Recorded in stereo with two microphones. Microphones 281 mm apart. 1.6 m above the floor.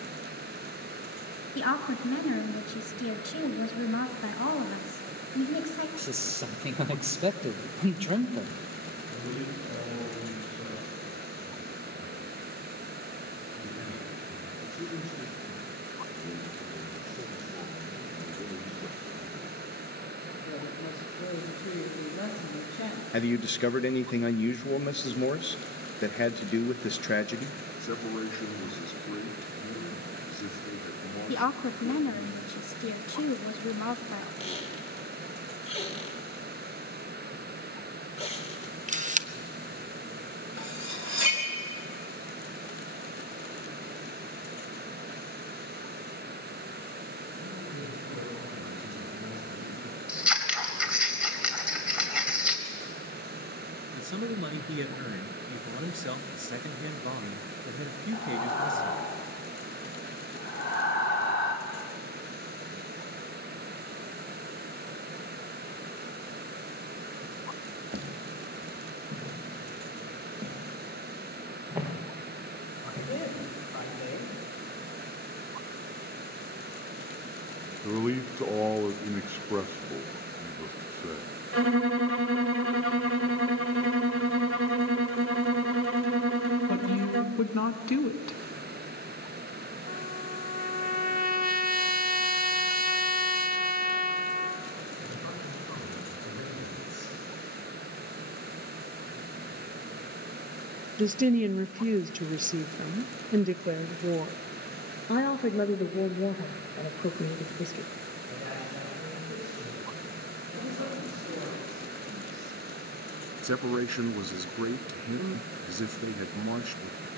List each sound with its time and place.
1.6 s a woman speaking: 55° left (ahead or behind), 1.8 m
6.0 s a man speaking: 20° right (ahead or behind), 1.6 m
9.1 s a man speaking: 45° right (ahead or behind), 8 m
14.6 s a man speaking: centre (ahead or behind), 3.5 m
20.4 s a woman speaking: 80° left, 2.5 m
23.1 s a man speaking: 40° left (ahead or behind), 0.9 m
27.8 s a man speaking: 75° left (ahead or behind), 3 m
31.3 s a woman speaking: 75° left (ahead or behind), 1.0 m
34.4 s a squeak: 25° left (ahead or behind), 3 m
38.9 s a camera shutter: 25° right (ahead or behind), 0.8 m
40.6 s cutlery clinking: 45° right (ahead or behind), 5.5 m
47.4 s a man speaking: 75° right (ahead or behind), 7.5 m
50.1 s scissors: 5° right (ahead or behind), 3.5 m
53.9 s a man speaking: 45° right (ahead or behind), 1.1 m
58.1 s breathing: 40° left (ahead or behind), 4 m
67.9 s footsteps: 40° right (ahead or behind), 3.5 m; by 73.1 s centre (ahead or behind), 7.5 m
72.8 s a man speaking: 70° left (ahead or behind), 5.5 m
77.8 s a man speaking: 10° right (ahead or behind), 0.7 m
81.5 s a violin: 50° right (ahead or behind), 1.0 m
86.7 s a woman speaking: 80° left, 2 m
89.9 s a trumpet: 30° right (ahead or behind), 0.9 m
95.0 s a man speaking: 60° right (ahead or behind), 7.5 m
101.0 s a woman speaking: 30° right (ahead or behind), 0.5 m
105.1 s a woman speaking: 35° left (ahead or behind), 1.5 m
108.2 s a man speaking: 35° right (ahead or behind), 8 m
110.6 s a woman speaking: 75° right (ahead or behind), 3 m
113.4 s a man speaking: 65° right (ahead or behind), 0.6 m